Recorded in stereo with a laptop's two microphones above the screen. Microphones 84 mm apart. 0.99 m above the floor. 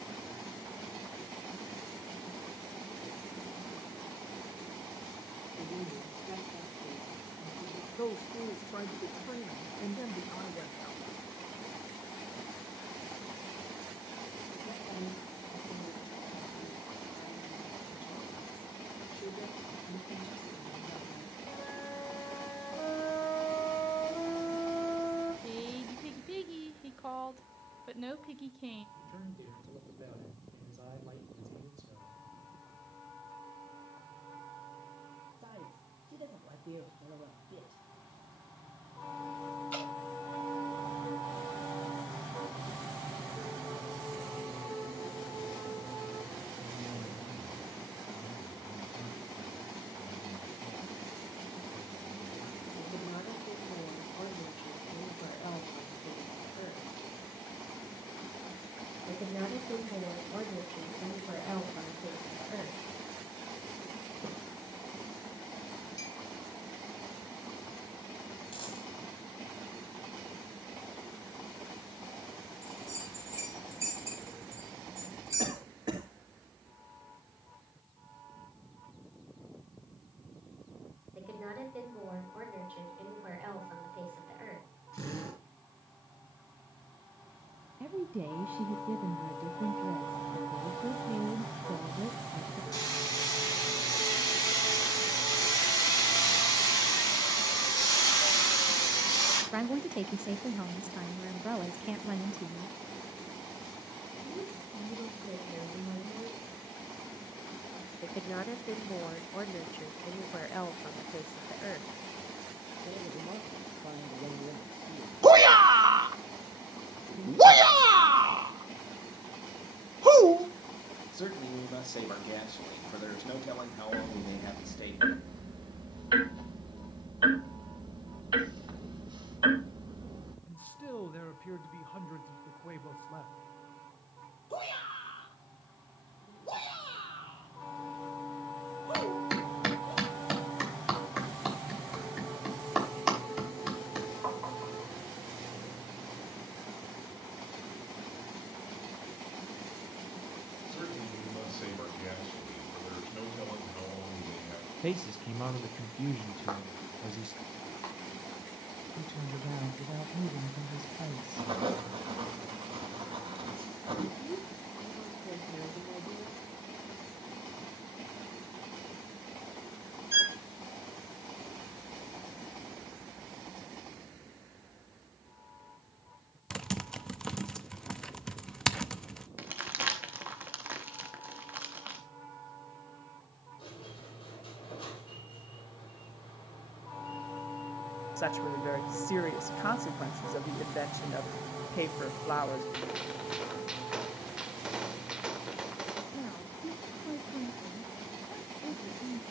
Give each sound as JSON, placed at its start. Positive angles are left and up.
{"t": 5.5, "sound": "a woman speaking", "side_deg": -25, "distance_m": 3.5}
{"t": 8.0, "sound": "a woman speaking", "side_deg": 30, "distance_m": 0.6}
{"t": 14.6, "sound": "a woman speaking", "side_deg": 65, "distance_m": 2.5}
{"t": 21.5, "sound": "a flute", "side_deg": 30, "distance_m": 2.5}
{"t": 25.4, "sound": "a woman speaking", "side_deg": 0, "distance_m": 0.5}
{"t": 28.9, "sound": "a man speaking", "side_deg": -45, "distance_m": 2.5}
{"t": 35.4, "sound": "a man speaking", "side_deg": -65, "distance_m": 1.7}
{"t": 39.7, "sound": "dripping", "side_deg": 15, "distance_m": 6.5}
{"t": 46.6, "sound": "a man speaking", "side_deg": 35, "distance_m": 7.5}
{"t": 52.8, "sound": "a woman speaking", "side_deg": 80, "distance_m": 2.0}
{"t": 59.1, "sound": "a woman speaking", "side_deg": -15, "distance_m": 1.1}
{"t": 64.2, "sound": "a snare drum", "side_deg": -25, "distance_m": 3.0}
{"t": 66.0, "sound": "a clink", "side_deg": 45, "distance_m": 1.5}
{"t": 68.5, "sound": "a dropped coin", "side_deg": 80, "distance_m": 2.5}
{"t": 72.6, "sound": "a bell", "side_deg": -35, "distance_m": 2.5}
{"t": 75.4, "sound": "a cough", "side_deg": -50, "distance_m": 2.5}
{"t": 81.2, "sound": "a woman speaking", "side_deg": -20, "distance_m": 3.0}
{"t": 84.9, "sound": "a drill", "side_deg": 35, "distance_m": 5.0}
{"t": 87.8, "sound": "a woman speaking", "side_deg": -20, "distance_m": 0.5}
{"t": 92.7, "sound": "hammering", "side_deg": 45, "distance_m": 5.5}
{"t": 99.5, "sound": "a woman speaking", "side_deg": -10, "distance_m": 0.6}
{"t": 104.2, "sound": "a woman speaking", "side_deg": -25, "distance_m": 2.0}
{"t": 108.0, "sound": "a woman speaking", "side_deg": 20, "distance_m": 0.7}
{"t": 112.8, "sound": "a man speaking", "side_deg": -70, "distance_m": 0.9}
{"t": 115.2, "sound": "a shout", "side_deg": -50, "distance_m": 1.1}
{"t": 121.1, "sound": "a man speaking", "side_deg": 50, "distance_m": 2.0}
{"t": 123.9, "sound": "ticking", "side_deg": -55, "distance_m": 1.4}
{"t": 130.5, "sound": "a man speaking", "side_deg": 20, "distance_m": 0.8}
{"t": 134.5, "sound": "a shout", "side_deg": 75, "distance_m": 3.0}
{"t": 138.9, "sound": "a clap", "side_deg": 0, "distance_m": 5.5}
{"t": 144.2, "sound": "tapping", "side_deg": -20, "distance_m": 3.0}
{"t": 150.7, "sound": "a man speaking", "side_deg": 10, "distance_m": 3.5}
{"t": 154.8, "sound": "a man speaking", "side_deg": -10, "distance_m": 0.7}
{"t": 156.4, "sound": "footsteps", "side_deg": 55, "distance_m": 4.5}
{"t": 159.0, "sound": "a woman speaking", "side_deg": -55, "distance_m": 1.1}
{"t": 161.4, "sound": "writing", "side_deg": -80, "distance_m": 2.5}
{"t": 164.2, "sound": "a woman speaking", "side_deg": 10, "distance_m": 1.9}
{"t": 170.1, "sound": "a violin", "side_deg": -25, "distance_m": 0.7}
{"t": 176.5, "sound": "typing on a keyboard", "side_deg": 10, "distance_m": 0.7}
{"t": 179.4, "sound": "crumpling", "side_deg": -20, "distance_m": 1.0}
{"t": 183.6, "sound": "a squeak", "side_deg": 80, "distance_m": 3.5}
{"t": 188.2, "sound": "a woman speaking", "side_deg": 30, "distance_m": 0.7}
{"t": 192.7, "sound": "a gunshot", "side_deg": -10, "distance_m": 0.7}
{"t": 196.1, "sound": "a woman speaking", "side_deg": 20, "distance_m": 1.3}